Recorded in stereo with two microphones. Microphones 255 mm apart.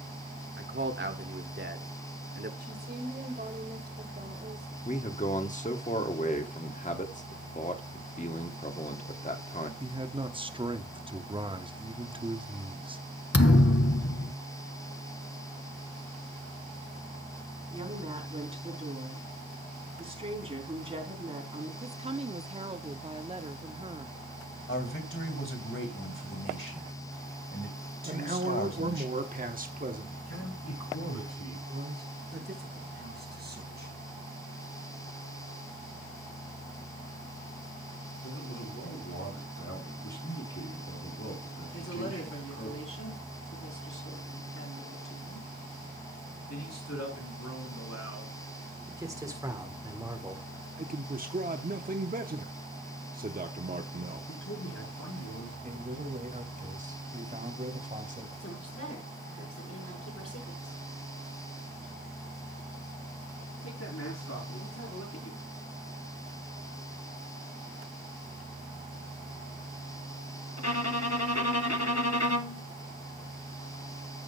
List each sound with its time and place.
0.6 s a man speaking: 45° right (ahead or behind), 1.4 m
2.6 s a woman speaking: 40° right (ahead or behind), 2.5 m
4.8 s a man speaking: 30° left (ahead or behind), 1.1 m
9.8 s a man speaking: 20° right (ahead or behind), 0.8 m
13.3 s a thud: 65° left (ahead or behind), 0.8 m
17.7 s a woman speaking: 20° right (ahead or behind), 4 m
21.8 s a woman speaking: 25° right (ahead or behind), 0.7 m
24.7 s a man speaking: 50° left (ahead or behind), 2.5 m
28.1 s a man speaking: 35° right (ahead or behind), 1.0 m
30.3 s a man speaking: 70° left (ahead or behind), 7.5 m
31.7 s a man speaking: 40° right (ahead or behind), 4.5 m
38.2 s a man speaking: 80° left, 5 m
41.7 s a woman speaking: 55° left (ahead or behind), 5 m
46.5 s a man speaking: 80° left, 6 m
48.9 s a man speaking: 15° right (ahead or behind), 1.8 m
50.8 s a man speaking: 35° right (ahead or behind), 0.7 m
54.3 s a man speaking: 70° left (ahead or behind), 6.5 m
55.6 s a man speaking: 30° right (ahead or behind), 2.5 m
58.4 s a woman speaking: 65° left (ahead or behind), 6 m
63.6 s a man speaking: 80° left, 6.5 m
70.6 s a violin: 75° left (ahead or behind), 0.9 m